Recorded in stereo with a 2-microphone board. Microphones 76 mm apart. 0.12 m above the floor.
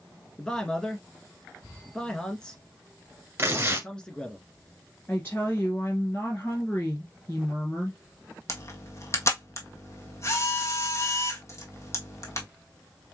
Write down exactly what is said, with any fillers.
Goodbye, Mother. Goodbye, Hans. Hans comes to Gretel. I tell you, I'm not hungry, he murmured.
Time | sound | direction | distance
0.4 | a man speaking | 10° left (ahead or behind) | 1.2 m
3.4 | tearing paper | 30° right (ahead or behind) | 1.4 m
5.1 | a woman speaking | 30° left (ahead or behind) | 1.5 m
8.5 | a camera shutter | 40° left (ahead or behind) | 1.4 m